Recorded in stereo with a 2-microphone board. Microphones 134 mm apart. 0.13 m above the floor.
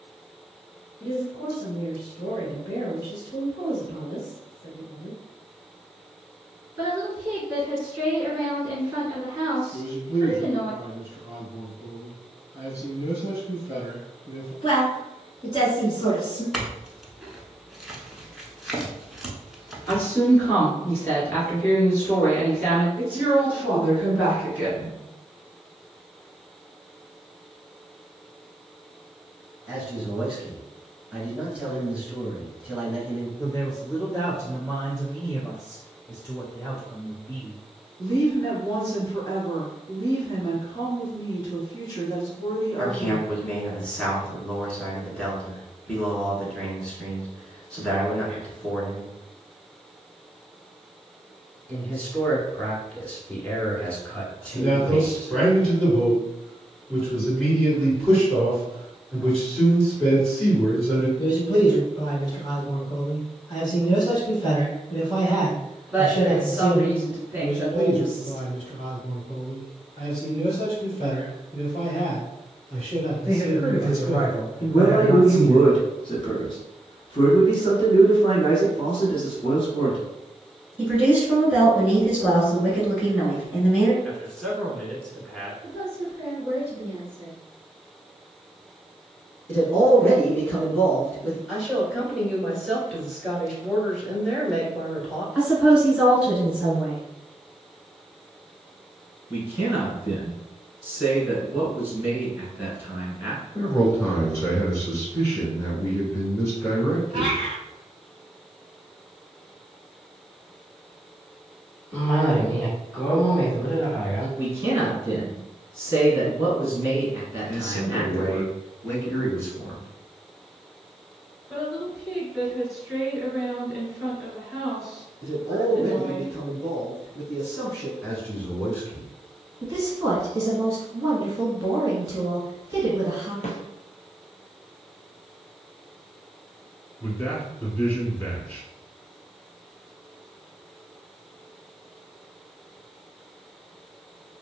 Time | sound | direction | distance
1.0 | a woman speaking | 30° left (ahead or behind) | 1.4 m
6.8 | a woman speaking | 20° right (ahead or behind) | 1.7 m
9.7 | a man speaking | 20° right (ahead or behind) | 1.4 m
14.6 | a woman speaking | 40° left (ahead or behind) | 1.4 m
16.5 | a clink | 5° right (ahead or behind) | 0.6 m
19.9 | a woman speaking | 20° left (ahead or behind) | 1.8 m
23.0 | a woman speaking | 15° right (ahead or behind) | 2.0 m
29.7 | a man speaking | 5° right (ahead or behind) | 1.8 m
33.4 | a man speaking | 15° left (ahead or behind) | 1.8 m
38.0 | a woman speaking | 30° left (ahead or behind) | 1.8 m
42.8 | a man speaking | 5° left (ahead or behind) | 1.1 m
51.7 | a man speaking | 10° left (ahead or behind) | 1.1 m
54.5 | a man speaking | 5° left (ahead or behind) | 1.9 m
61.2 | a man speaking | 30° left (ahead or behind) | 1.7 m
65.9 | a woman speaking | 15° right (ahead or behind) | 1.2 m
67.4 | a man speaking | 10° left (ahead or behind) | 1.9 m
73.3 | a man speaking | 25° right (ahead or behind) | 1.8 m
74.6 | a man speaking | 40° left (ahead or behind) | 1.9 m
80.8 | a woman speaking | 10° right (ahead or behind) | 1.4 m
84.0 | a man speaking | 5° left (ahead or behind) | 1.1 m
85.6 | a woman speaking | 15° right (ahead or behind) | 1.9 m
89.5 | a man speaking | 15° left (ahead or behind) | 1.4 m
91.5 | a woman speaking | centre (ahead or behind) | 1.9 m
95.3 | a woman speaking | 10° right (ahead or behind) | 1.1 m
99.3 | a man speaking | 15° right (ahead or behind) | 1.2 m
103.5 | a man speaking | 20° left (ahead or behind) | 1.4 m
107.1 | a cat meowing | 45° right (ahead or behind) | 0.6 m
111.9 | a cough | 5° left (ahead or behind) | 1.7 m
114.4 | a man speaking | 20° right (ahead or behind) | 1.3 m
117.5 | a man speaking | 20° left (ahead or behind) | 1.1 m
121.5 | a woman speaking | 5° right (ahead or behind) | 1.4 m
125.2 | a man speaking | 20° left (ahead or behind) | 1.7 m
128.0 | a man speaking | 10° left (ahead or behind) | 1.1 m
129.6 | a woman speaking | 25° right (ahead or behind) | 1.1 m
133.4 | a snare drum | 60° left (ahead or behind) | 0.9 m
137.0 | a man speaking | 10° left (ahead or behind) | 1.1 m